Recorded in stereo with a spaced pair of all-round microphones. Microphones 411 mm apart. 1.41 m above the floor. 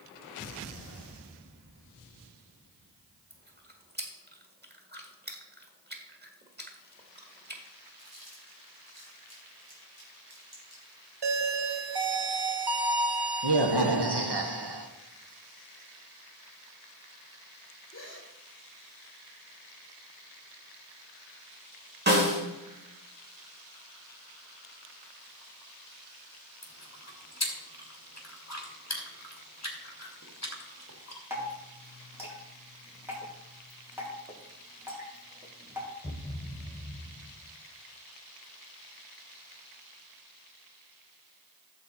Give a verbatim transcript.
You know better than that.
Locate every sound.
3.3 s chewing: 25° right (ahead or behind), 1.9 m
8.0 s chewing: 60° right (ahead or behind), 4.5 m
11.2 s a doorbell: 70° right (ahead or behind), 1.1 m
17.9 s a gasp: 30° left (ahead or behind), 3 m
22.1 s a snare drum: 25° right (ahead or behind), 2.5 m
26.6 s chewing: 40° left (ahead or behind), 2 m
31.3 s dripping: 5° right (ahead or behind), 3.5 m
36.0 s a thud: centre (ahead or behind), 1.4 m